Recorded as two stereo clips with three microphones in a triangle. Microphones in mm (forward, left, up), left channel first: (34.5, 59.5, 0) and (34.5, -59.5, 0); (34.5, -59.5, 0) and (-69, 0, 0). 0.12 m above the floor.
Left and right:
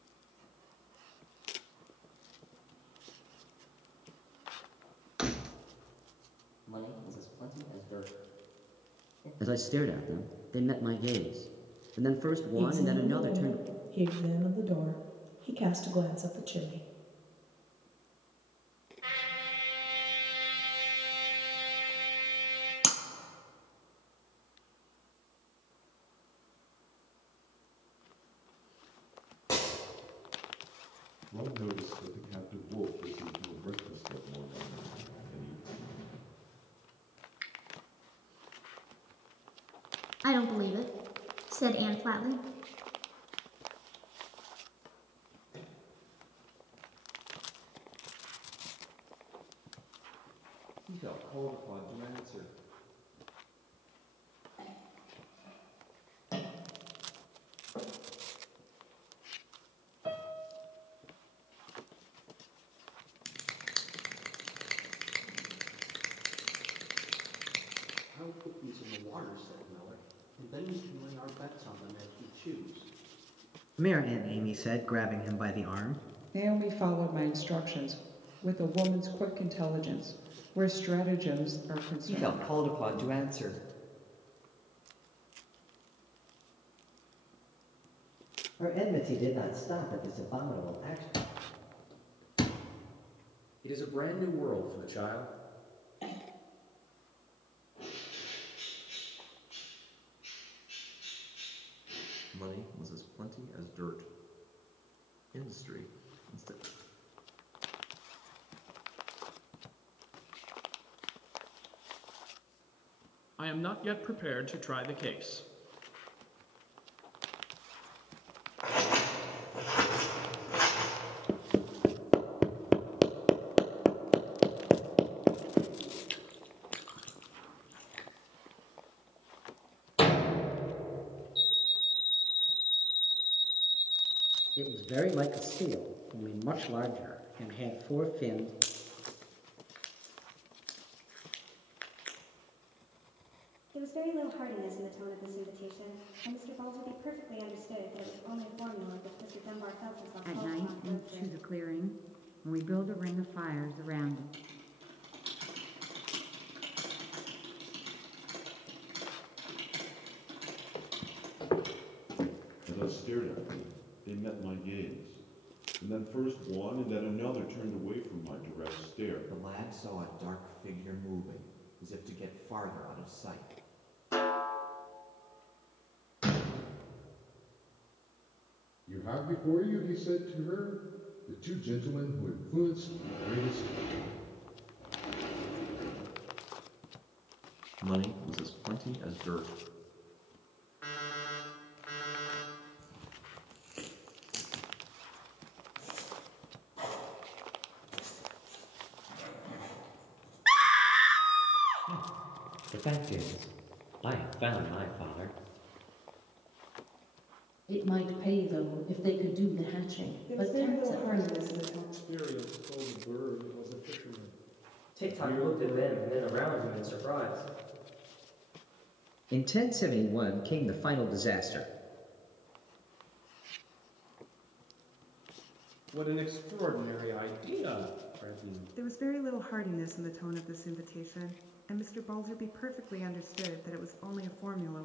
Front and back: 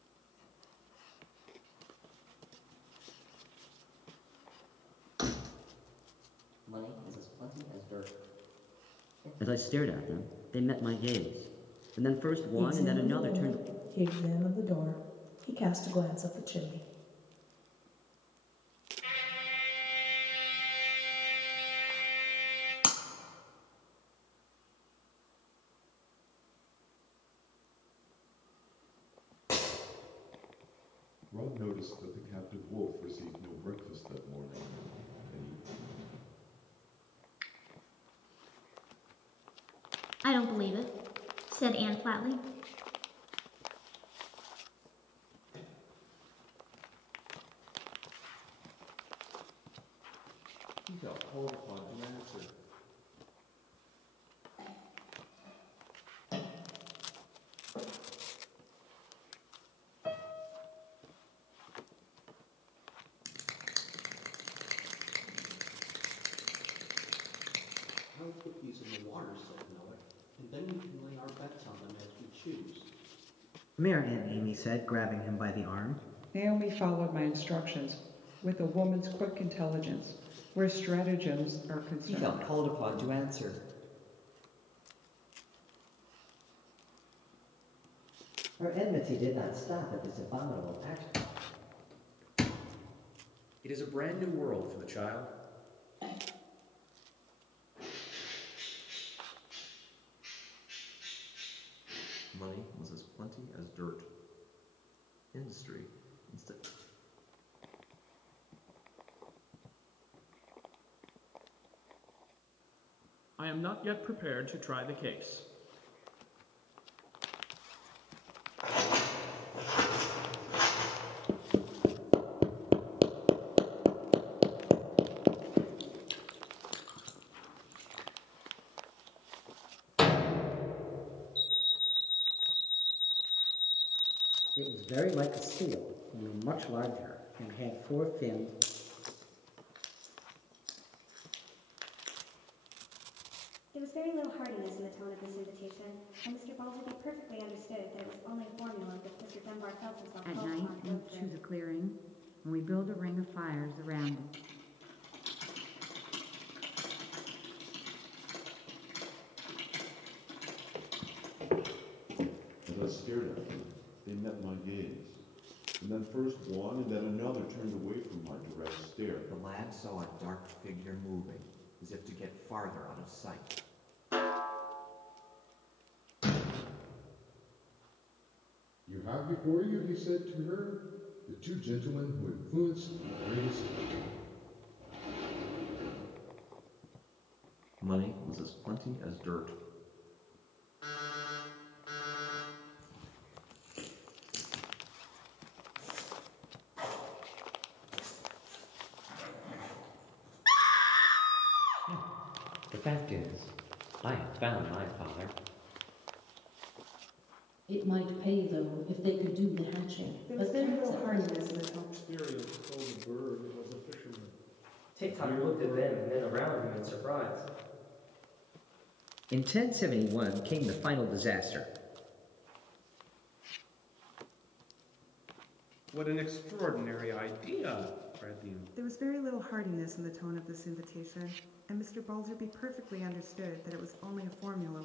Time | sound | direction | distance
5.2 | keys jangling | 170° right | 1.0 m
6.7 | a man speaking | 115° left | 6 m
9.4 | a man speaking | 85° right | 1.2 m
12.6 | a woman speaking | 95° right | 3 m
19.0 | a trumpet | 35° right | 5 m
22.8 | breaking glass | 70° left | 1.6 m
29.5 | breaking glass | 30° left | 7 m
31.3 | a man speaking | 155° right | 3.5 m
34.5 | an explosion | 140° left | 4.5 m
37.4 | a finger snap | 150° right | 1.0 m
40.2 | a woman speaking | 90° right | 1.2 m
45.5 | a microwave | 30° left | 5 m
50.9 | a woman speaking | 60° right | 2.0 m
54.6 | a clink | 25° left | 4.5 m
60.0 | a piano | 140° right | 2 m
63.2 | a finger snap | 170° left | 0.9 m
68.1 | a man speaking | 30° right | 4.5 m
73.8 | a man speaking | 15° right | 1.3 m
76.3 | a woman speaking | 140° right | 2 m
82.1 | a woman speaking | 170° left | 3 m
88.6 | a man speaking | 120° left | 4.5 m
91.1 | an alarm clock | 55° left | 1.2 m
93.6 | a man speaking | 55° left | 2.5 m
96.0 | a clink | 105° left | 2.5 m
97.8 | a bird | 60° left | 6.5 m
102.3 | a man speaking | 60° right | 1.6 m
106.6 | a splash | 135° left | 4.5 m
113.4 | a woman speaking | 155° left | 1.1 m
118.6 | scissors | 20° left | 4 m
121.3 | hammering | straight behind | 0.7 m
125.8 | chewing | 15° left | 0.8 m
130.0 | a door slam | 55° left | 3 m
131.3 | a fire alarm | 50° left | 7 m
134.6 | a man speaking | 15° left | 1.3 m
138.6 | a pop | 160° left | 1.3 m
143.7 | a woman speaking | 55° right | 4 m
150.2 | a woman speaking | 150° right | 1.3 m
154.3 | writing | 55° right | 3.5 m
160.8 | footsteps | 125° left | 0.7 m
162.7 | a man speaking | 95° left | 2.5 m
169.3 | a man speaking | 120° right | 3 m
174.1 | a snare drum | 110° left | 1.1 m
176.2 | a door slam | 10° left | 4.5 m
178.9 | a man speaking | 140° left | 3.5 m
182.8 | a sliding door | 120° left | 6 m
187.8 | a man speaking | 165° left | 1.4 m
190.8 | an alarm clock | 15° left | 6 m
192.8 | tearing paper | straight ahead | 2.5 m
195.8 | a zipper | 55° left | 6.5 m
200.5 | a scream | 10° right | 1.4 m
201.9 | a man speaking | 75° left | 2 m
207.7 | a woman speaking | 145° left | 5.5 m
210.3 | a woman speaking | 65° left | 5.5 m
211.9 | a man speaking | 40° left | 3.5 m
215.0 | a man speaking | 40° left | 7 m
219.3 | a man speaking | 85° left | 1.3 m
225.9 | a man speaking | 110° right | 2 m
228.8 | a woman speaking | 125° left | 1.1 m